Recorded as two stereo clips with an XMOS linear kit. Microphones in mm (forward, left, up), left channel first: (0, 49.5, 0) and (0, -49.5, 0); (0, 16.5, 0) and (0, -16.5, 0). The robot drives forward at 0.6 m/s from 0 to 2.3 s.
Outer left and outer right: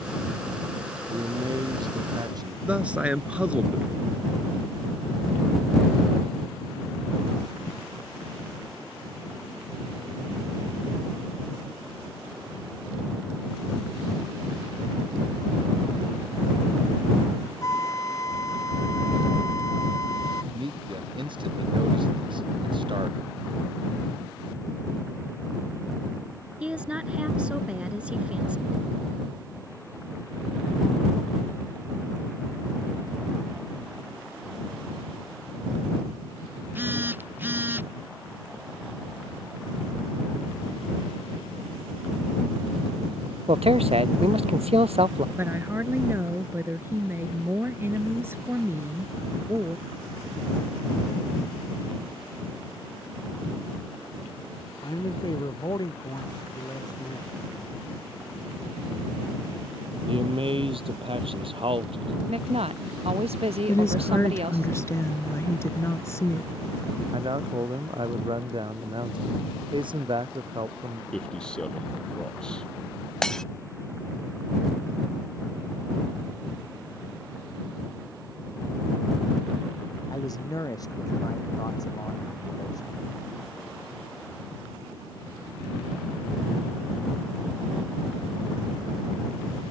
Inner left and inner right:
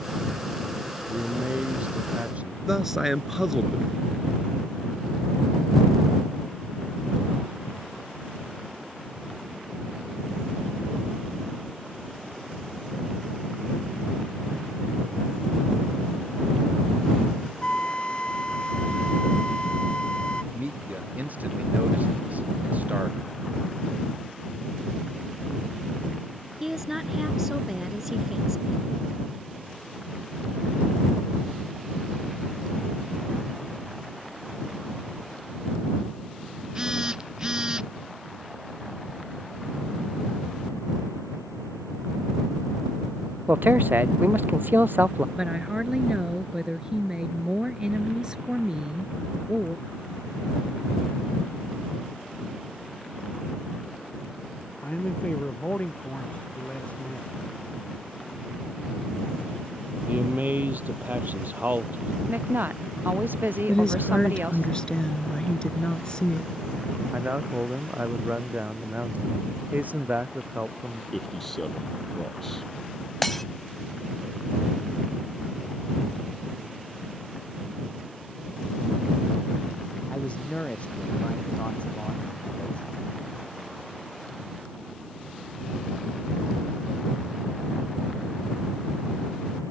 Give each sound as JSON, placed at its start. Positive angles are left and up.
{"t": 1.1, "sound": "a man speaking", "side_deg": -50}
{"t": 2.6, "sound": "a man speaking", "side_deg": -15}
{"t": 17.6, "sound": "a flute", "side_deg": 35}
{"t": 20.5, "sound": "a man speaking", "side_deg": -55}
{"t": 26.6, "sound": "a woman speaking", "side_deg": -10}
{"t": 36.8, "sound": "a phone buzzing", "side_deg": -20}
{"t": 43.5, "sound": "a man speaking", "side_deg": -80}
{"t": 45.4, "sound": "a woman speaking", "side_deg": -25}
{"t": 54.8, "sound": "a man speaking", "side_deg": 45}
{"t": 60.1, "sound": "a man speaking", "side_deg": -65}
{"t": 62.3, "sound": "a woman speaking", "side_deg": -80}
{"t": 63.7, "sound": "a woman speaking", "side_deg": 30}
{"t": 67.1, "sound": "a man speaking", "side_deg": -55}
{"t": 71.1, "sound": "a man speaking", "side_deg": 10}
{"t": 73.2, "sound": "breaking glass", "side_deg": 5}
{"t": 80.1, "sound": "a man speaking", "side_deg": 40}